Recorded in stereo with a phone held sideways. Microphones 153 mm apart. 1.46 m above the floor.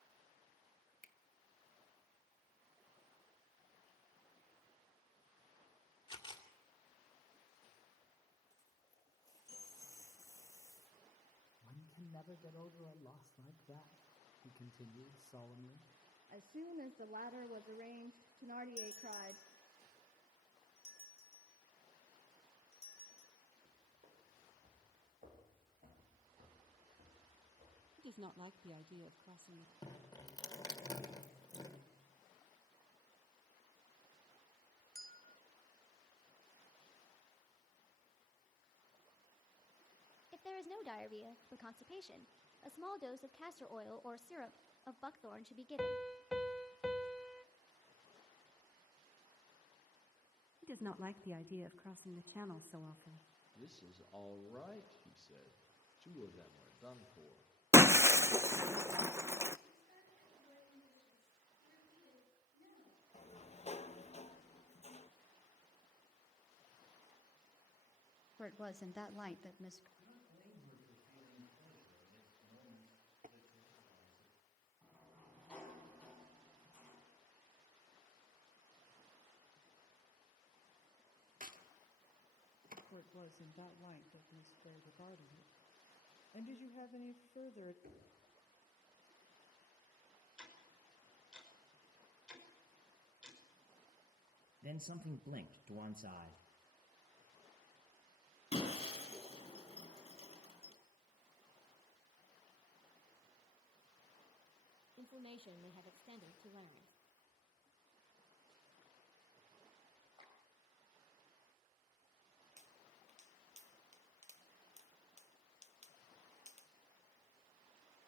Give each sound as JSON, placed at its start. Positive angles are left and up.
{"t": 1.0, "sound": "a finger snap", "side_deg": -60, "distance_m": 1.0}
{"t": 6.1, "sound": "a camera shutter", "side_deg": 30, "distance_m": 2.5}
{"t": 8.5, "sound": "a dropped coin", "side_deg": 25, "distance_m": 5.0}
{"t": 11.6, "sound": "a man speaking", "side_deg": 25, "distance_m": 1.2}
{"t": 16.3, "sound": "a woman speaking", "side_deg": -65, "distance_m": 0.7}
{"t": 18.8, "sound": "a doorbell", "side_deg": -45, "distance_m": 6.5}
{"t": 23.6, "sound": "footsteps", "side_deg": -55, "distance_m": 5.5}
{"t": 28.0, "sound": "a woman speaking", "side_deg": -35, "distance_m": 0.6}
{"t": 29.8, "sound": "dripping", "side_deg": 25, "distance_m": 2.0}
{"t": 35.0, "sound": "a bell", "side_deg": -65, "distance_m": 0.8}
{"t": 40.3, "sound": "a woman speaking", "side_deg": 5, "distance_m": 0.7}
{"t": 45.8, "sound": "a piano", "side_deg": 0, "distance_m": 0.6}
{"t": 50.6, "sound": "a woman speaking", "side_deg": -15, "distance_m": 0.8}
{"t": 53.5, "sound": "a man speaking", "side_deg": 5, "distance_m": 1.6}
{"t": 57.7, "sound": "breaking glass", "side_deg": -15, "distance_m": 0.6}
{"t": 59.7, "sound": "a woman speaking", "side_deg": -75, "distance_m": 9.0}
{"t": 63.1, "sound": "a sliding door", "side_deg": 45, "distance_m": 0.9}
{"t": 68.4, "sound": "a woman speaking", "side_deg": 5, "distance_m": 1.0}
{"t": 70.0, "sound": "a man speaking", "side_deg": -65, "distance_m": 6.0}
{"t": 73.2, "sound": "tapping", "side_deg": -55, "distance_m": 0.7}
{"t": 74.8, "sound": "a sliding door", "side_deg": 5, "distance_m": 6.0}
{"t": 81.4, "sound": "a crack", "side_deg": -60, "distance_m": 1.7}
{"t": 82.9, "sound": "a woman speaking", "side_deg": 50, "distance_m": 1.3}
{"t": 87.8, "sound": "knocking", "side_deg": -85, "distance_m": 4.0}
{"t": 90.4, "sound": "ticking", "side_deg": -5, "distance_m": 6.0}
{"t": 94.6, "sound": "a man speaking", "side_deg": -70, "distance_m": 0.9}
{"t": 98.5, "sound": "breaking glass", "side_deg": 40, "distance_m": 6.0}
{"t": 105.0, "sound": "a woman speaking", "side_deg": -40, "distance_m": 1.2}
{"t": 110.2, "sound": "a clap", "side_deg": -35, "distance_m": 5.5}
{"t": 112.6, "sound": "a pop", "side_deg": -50, "distance_m": 1.4}